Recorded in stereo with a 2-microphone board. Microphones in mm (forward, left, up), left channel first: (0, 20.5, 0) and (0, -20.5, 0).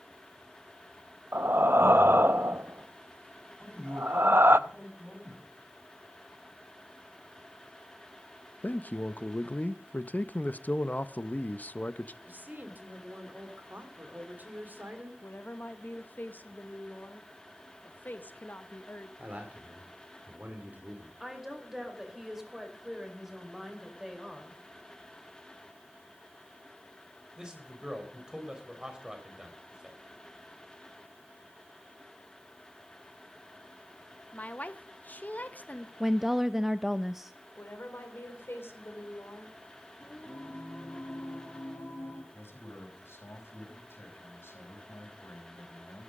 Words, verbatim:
Thank you, Uncle Wiggily, for taking the stone off the leaves so I could... You seem to have won old Copper over to your side. Whatever might be the face of the new Lord, the face cannot be erred. I like it. What did you do? I don't doubt that he is quite clear in his own mind that they are. This is the girl who told us what Ostrog had done, he said. My wife, she likes them when duller than our dullness. Whatever might be the face of the new Lord. Those words softly protecting the center of my brain, but now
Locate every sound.
1.3 s breathing: 65° right (ahead or behind), 0.7 m
3.6 s a man speaking: 25° left (ahead or behind), 8.5 m
8.6 s a man speaking: 40° left (ahead or behind), 0.7 m
12.2 s a woman speaking: 50° right (ahead or behind), 2.5 m
15.2 s a woman speaking: 50° left (ahead or behind), 1.3 m
19.2 s a man speaking: 45° right (ahead or behind), 3 m
21.2 s a woman speaking: 10° right (ahead or behind), 4.5 m
27.4 s a man speaking: 20° right (ahead or behind), 4 m
34.3 s a woman speaking: 40° left (ahead or behind), 1.2 m
36.0 s a woman speaking: 10° right (ahead or behind), 0.5 m
37.6 s a woman speaking: 75° left (ahead or behind), 3.5 m
40.0 s singing: 65° left (ahead or behind), 4.5 m
42.3 s a man speaking: 85° left, 5 m